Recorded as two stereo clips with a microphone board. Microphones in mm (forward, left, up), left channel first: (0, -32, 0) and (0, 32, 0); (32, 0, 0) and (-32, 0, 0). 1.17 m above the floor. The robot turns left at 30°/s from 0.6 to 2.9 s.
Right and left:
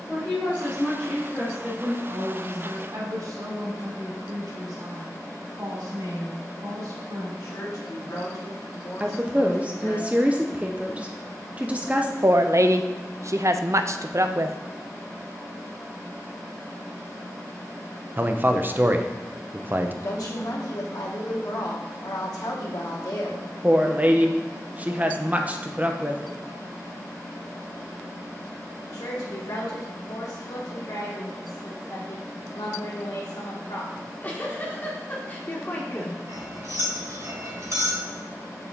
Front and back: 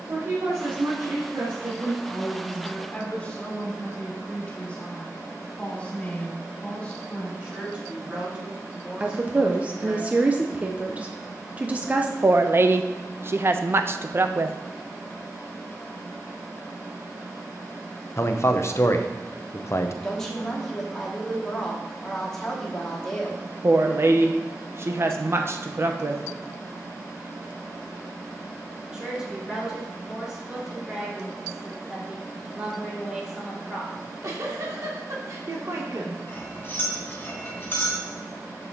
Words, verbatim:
For he was as much interested in clothes as ever so many creatures are. False name, false furniture to be relative. I propose, in a series of papers, to discuss. Poor lady, she has much to put up with. Telling father's story, replied. Don't you monkey with my little girl, or I'll tell you what I'll do. Poor lady, she has much to put up with. Sure to be relative to horse, filthy dragon, said Steffi, lumbering away some of the crop. You're quite good.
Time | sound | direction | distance
0.1 | a woman speaking | 145° right | 2.5 m
2.1 | a woman speaking | 95° left | 3 m
7.4 | a woman speaking | 115° right | 2 m
9.0 | a woman speaking | 135° left | 0.5 m
12.2 | a woman speaking | 130° left | 0.5 m
18.2 | a man speaking | 35° left | 0.6 m
20.0 | a woman speaking | 80° right | 2.0 m
23.6 | a woman speaking | 150° left | 0.8 m
28.9 | a woman speaking | 100° right | 2.5 m
34.0 | a giggle | 150° right | 1.5 m
36.3 | cutlery clinking | 55° left | 2 m